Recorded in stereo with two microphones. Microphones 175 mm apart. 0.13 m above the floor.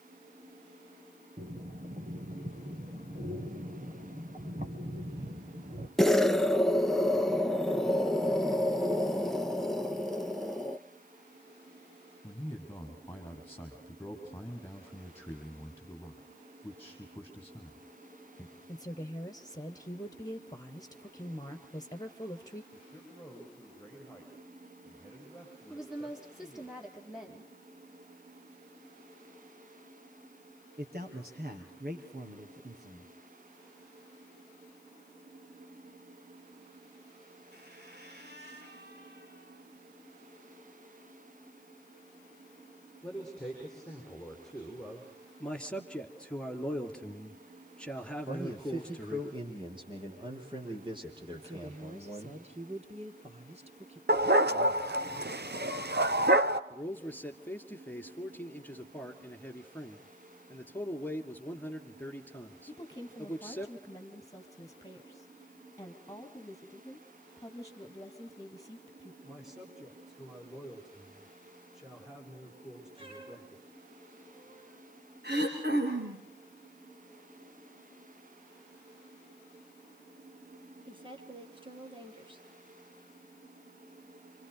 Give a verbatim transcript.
When he had gone quite out of sight, the girl climbed down from the tree and went to the rock, which he pushed aside. And Sir Gaheris said he would be advised, for King Mark was ever full of treat. The ship rose to a great height, and headed westward. He was the most systematic of men. It doubtless had great formative influence. Let us take a sample or two of... My subjects who are loyal to me shall have no cause to Crow Indians made an unfriendly visit to their camp one morning. Said he would be advised for The rolls were set face to face, fourteen inches apart in a heavy frame, and the total weight was one hundred thirty tons. People came from afar to recommend themselves to his prayers, and all who visited him published what blessings they received to people. My subjects who are loyal to me shall have no cause to regret it. He said with external dangers.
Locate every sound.
1.4 s breathing: 45° right (ahead or behind), 3 m
6.0 s an explosion: centre (ahead or behind), 0.8 m
12.2 s a man speaking: 15° left (ahead or behind), 5.5 m
18.7 s a woman speaking: 20° left (ahead or behind), 2.5 m
22.7 s a man speaking: 5° left (ahead or behind), 8.5 m
25.7 s a woman speaking: 5° right (ahead or behind), 5.5 m
30.8 s a man speaking: 65° right (ahead or behind), 4 m
37.5 s a squeak: 70° right (ahead or behind), 5.5 m
43.0 s a man speaking: centre (ahead or behind), 6.5 m
45.4 s a man speaking: 5° left (ahead or behind), 3 m
48.3 s a man speaking: 25° right (ahead or behind), 6.5 m
51.3 s a woman speaking: 35° right (ahead or behind), 2.5 m
54.1 s a dog barking: 70° right (ahead or behind), 0.7 m
56.7 s a man speaking: 10° left (ahead or behind), 2.5 m
62.7 s a woman speaking: 20° left (ahead or behind), 4 m
69.2 s a man speaking: 5° right (ahead or behind), 8 m
73.0 s a cat meowing: 30° right (ahead or behind), 9.5 m
75.2 s throat clearing: 75° right (ahead or behind), 7 m
80.9 s a woman speaking: 30° right (ahead or behind), 4 m